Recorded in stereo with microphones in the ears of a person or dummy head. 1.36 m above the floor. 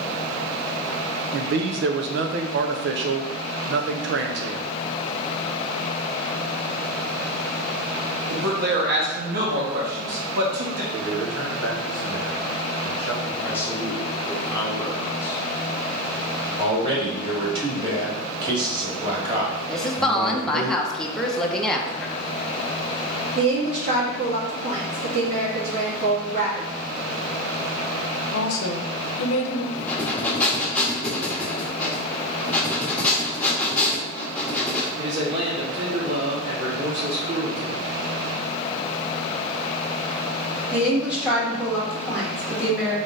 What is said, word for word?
In these there was nothing artificial, nothing transient. They are asking no more questions, but to they returned back to Samaria, and shouting by salute with loud words. Already there were two bad cases of black eye. Missus Bond, my housekeeper, is looking after her. The English tried to pull off the plans, but the Americans ran forward rapidly. Also, we made him. It is a land of tender love and remorseless cruelty. The English tried to pull off the planks, but the Americans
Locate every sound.
1.3 s a man speaking: 55° right (ahead or behind), 0.5 m
8.3 s a man speaking: 55° right (ahead or behind), 1.3 m
10.9 s a man speaking: 70° right (ahead or behind), 1.0 m
13.4 s a man speaking: 10° right (ahead or behind), 1.9 m
16.6 s a man speaking: 25° right (ahead or behind), 2 m
19.7 s a woman speaking: centre (ahead or behind), 0.7 m
23.4 s a woman speaking: 55° right (ahead or behind), 1.9 m
28.3 s a woman speaking: 85° left, 0.8 m
29.8 s breathing: 10° left (ahead or behind), 1.1 m
35.0 s a man speaking: 70° right (ahead or behind), 2 m
40.7 s a woman speaking: 5° right (ahead or behind), 1.7 m